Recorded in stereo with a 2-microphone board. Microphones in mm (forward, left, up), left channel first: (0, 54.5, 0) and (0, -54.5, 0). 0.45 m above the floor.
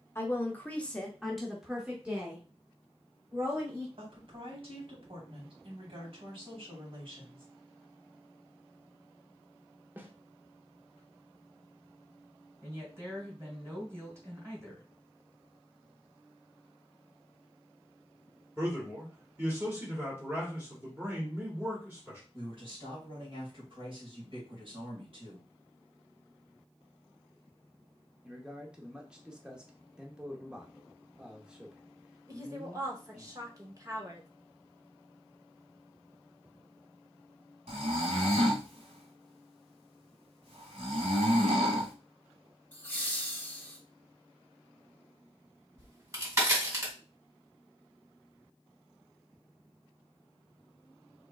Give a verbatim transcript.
I will increase it unto the perfect day. Grow in each... A propriety of deportment in regard to our social relations. And yet there had been no guilt in either. Furthermore, the associative apparatus of the brain may work especially. We were to stop running after Price's ubiquitous army, too. In regard to the much-discussed tempo rubato of Chopin. Because they were all such shocking cowards.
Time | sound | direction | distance
0.1 | a woman speaking | 20° left (ahead or behind) | 1.0 m
4.0 | a woman speaking | 60° right (ahead or behind) | 2.5 m
10.0 | a snare drum | 20° right (ahead or behind) | 0.7 m
12.6 | a woman speaking | 25° right (ahead or behind) | 2.5 m
18.6 | a man speaking | 20° right (ahead or behind) | 1.5 m
22.3 | a man speaking | 55° right (ahead or behind) | 2 m
28.2 | a man speaking | 10° right (ahead or behind) | 0.9 m
32.3 | a woman speaking | 35° right (ahead or behind) | 1.0 m
37.7 | snoring | 65° right (ahead or behind) | 1.0 m
42.7 | laughter | 20° left (ahead or behind) | 0.8 m
45.8 | a crack | 30° right (ahead or behind) | 2.0 m